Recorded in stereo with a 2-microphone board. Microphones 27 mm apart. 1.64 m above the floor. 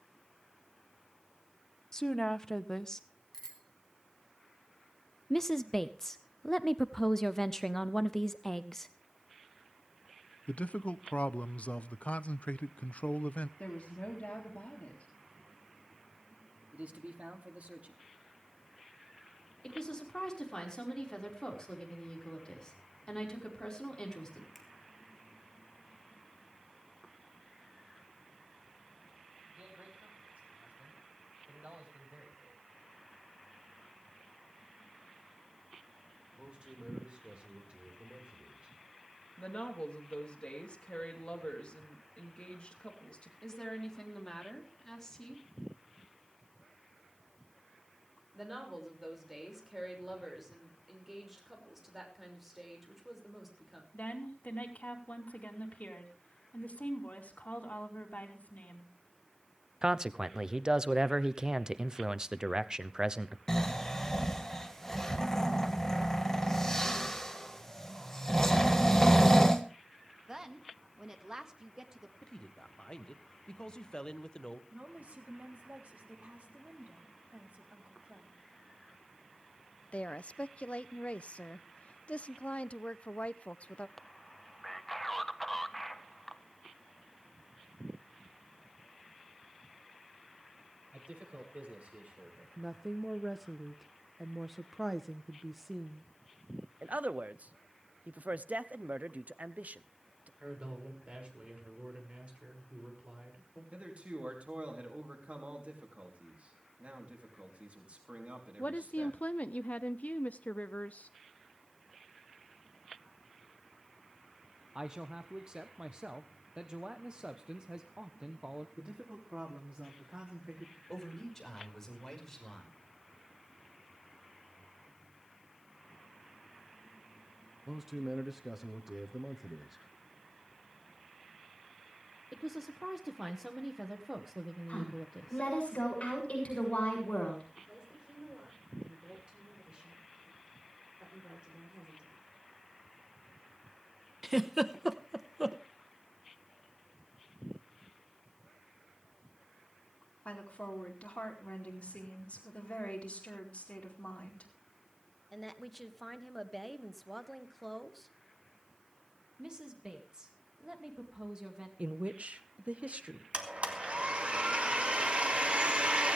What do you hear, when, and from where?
1.9 s a woman speaking: 20° left (ahead or behind), 1.0 m
3.3 s a bicycle bell: 20° left (ahead or behind), 3.5 m
5.3 s a woman speaking: 25° left (ahead or behind), 0.6 m
10.5 s a man speaking: 60° left (ahead or behind), 0.7 m
13.6 s a woman speaking: 65° left (ahead or behind), 4 m
16.7 s a man speaking: 80° right, 3 m
19.6 s a woman speaking: 35° left (ahead or behind), 5 m
24.6 s a finger snap: 5° left (ahead or behind), 3 m
29.6 s a man speaking: 80° right, 8 m
36.4 s a man speaking: 40° right (ahead or behind), 5 m
39.4 s a woman speaking: 50° left (ahead or behind), 3.5 m
43.4 s a woman speaking: 25° left (ahead or behind), 3.5 m
48.3 s a woman speaking: 10° right (ahead or behind), 6 m
53.9 s a woman speaking: 90° left, 3.5 m
59.8 s a man speaking: 35° right (ahead or behind), 0.8 m
63.5 s snoring: 25° left (ahead or behind), 1.5 m
70.3 s a woman speaking: 25° right (ahead or behind), 1.9 m
72.2 s a man speaking: 30° left (ahead or behind), 1.3 m
74.7 s a woman speaking: 85° right, 3.5 m
79.9 s a woman speaking: 55° left (ahead or behind), 0.6 m
84.0 s a man speaking: 10° left (ahead or behind), 1.3 m
90.9 s a man speaking: 85° right, 7 m
92.6 s a woman speaking: 10° right (ahead or behind), 0.8 m
96.8 s a man speaking: 80° right, 0.8 m
100.4 s a man speaking: 45° right (ahead or behind), 6.5 m
103.7 s a man speaking: 65° right (ahead or behind), 3.5 m
108.6 s a woman speaking: 80° left, 0.5 m
114.8 s a man speaking: 30° right (ahead or behind), 1.0 m
118.8 s a man speaking: 60° right (ahead or behind), 3 m
120.9 s a man speaking: 20° left (ahead or behind), 5.5 m
127.7 s a man speaking: 20° right (ahead or behind), 1.1 m
132.3 s a woman speaking: 30° right (ahead or behind), 1.6 m
134.7 s a woman speaking: 55° left (ahead or behind), 7 m
137.6 s a woman speaking: 35° right (ahead or behind), 8 m
144.2 s a giggle: 15° right (ahead or behind), 0.9 m
150.2 s a woman speaking: 65° left (ahead or behind), 4.5 m
155.3 s a woman speaking: 5° left (ahead or behind), 1.4 m
159.4 s a woman speaking: 30° right (ahead or behind), 2.5 m
161.8 s a woman speaking: 60° right (ahead or behind), 1.2 m
163.3 s a blender: 55° right (ahead or behind), 2 m